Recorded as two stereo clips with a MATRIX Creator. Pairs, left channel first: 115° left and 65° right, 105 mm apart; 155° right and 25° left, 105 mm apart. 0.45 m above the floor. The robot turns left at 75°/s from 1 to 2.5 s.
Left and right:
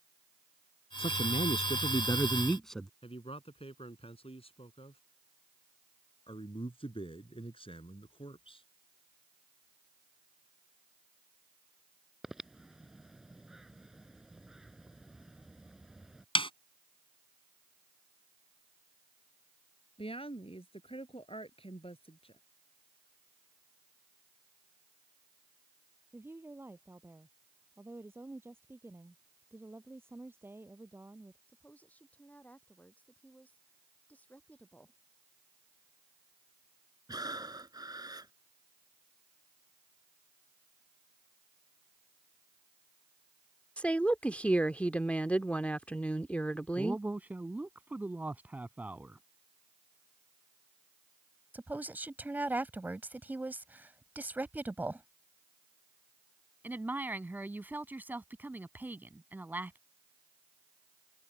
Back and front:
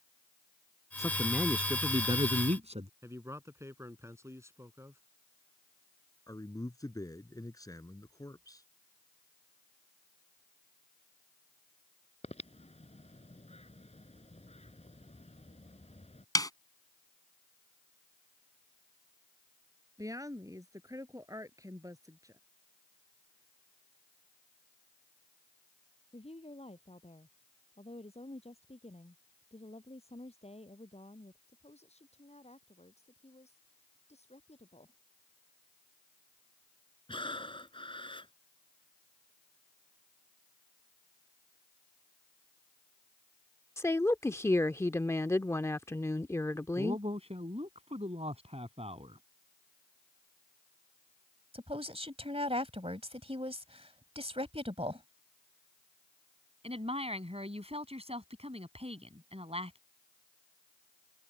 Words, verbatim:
Such a manuscript would be better than meat, said the... Have you brought the paper and pencil you spoke of? I removed the bed and examined the corpse. Beyond these, the critical art can but suggest. Review your life, Albert. Although it is only just beginning, did a lovely summer's day ever dawn with... Suppose it should turn out afterwards that he was disreputable. Say, look here, he demanded one afternoon irritably. Lobo shall look for the lost half hour. Suppose it should turn out afterwards that he was disreputable. In admiring her, you felt yourself becoming a pagan and a lackey.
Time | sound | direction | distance
1.0 | a man speaking | 140° left | ?
3.0 | a man speaking | 85° left | ?
6.3 | a man speaking | 145° left | ?
12.2 | breathing | 155° right | ?
16.4 | a snare drum | 150° left | ?
20.0 | a woman speaking | 80° left | ?
26.1 | a woman speaking | 135° right | ?
31.5 | a woman speaking | 170° right | ?
37.1 | breathing | 120° right | ?
43.8 | a woman speaking | 175° left | ?
46.8 | a man speaking | 10° left | ?
51.5 | a woman speaking | 5° left | ?
56.6 | a woman speaking | 5° left | ?